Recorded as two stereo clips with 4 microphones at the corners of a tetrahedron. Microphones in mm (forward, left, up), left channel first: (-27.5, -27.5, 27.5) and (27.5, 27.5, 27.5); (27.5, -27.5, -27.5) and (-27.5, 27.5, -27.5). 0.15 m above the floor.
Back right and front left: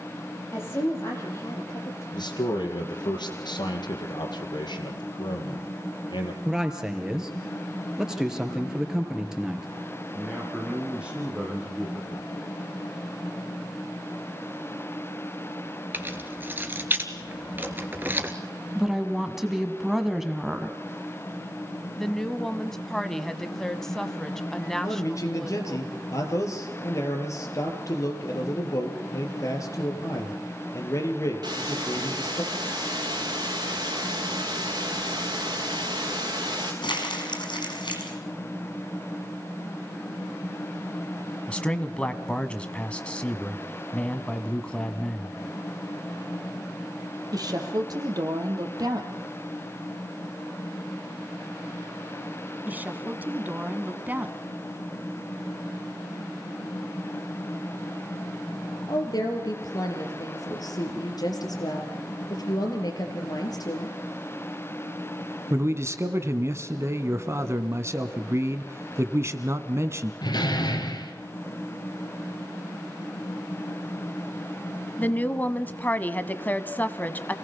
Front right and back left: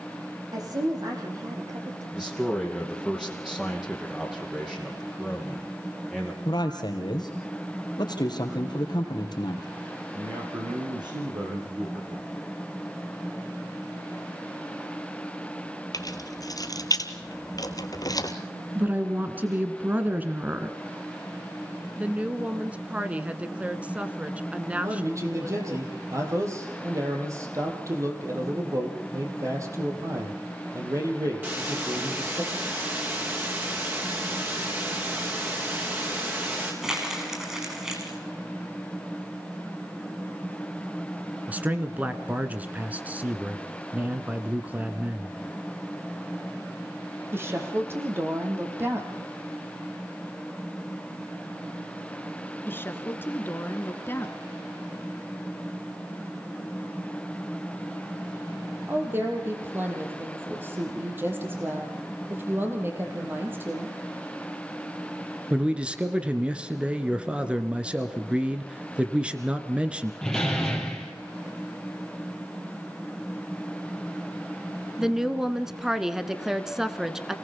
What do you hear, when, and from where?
0.5 s a woman speaking: 170° left, 6.5 m; by 2.0 s 175° left, 6.5 m
2.1 s a man speaking: 140° right, 4 m
6.5 s a man speaking: 35° right, 3.5 m
10.1 s a man speaking: 120° left, 7 m
15.9 s keys jangling: 15° right, 1.9 m
18.8 s a woman speaking: 125° left, 1.4 m
22.0 s a woman speaking: 150° left, 1.0 m
24.8 s a man speaking: straight behind, 4.5 m
31.4 s a hiss: 70° left, 6.5 m
36.8 s crumpling: 145° right, 6 m
41.5 s a man speaking: 170° left, 1.4 m
47.3 s a woman speaking: 80° left, 4.5 m
52.7 s a woman speaking: 5° right, 1.9 m
58.9 s a woman speaking: 165° right, 4 m
65.5 s a man speaking: 70° left, 1.6 m
70.2 s a door slam: 125° right, 3 m
75.0 s a woman speaking: 150° right, 1.0 m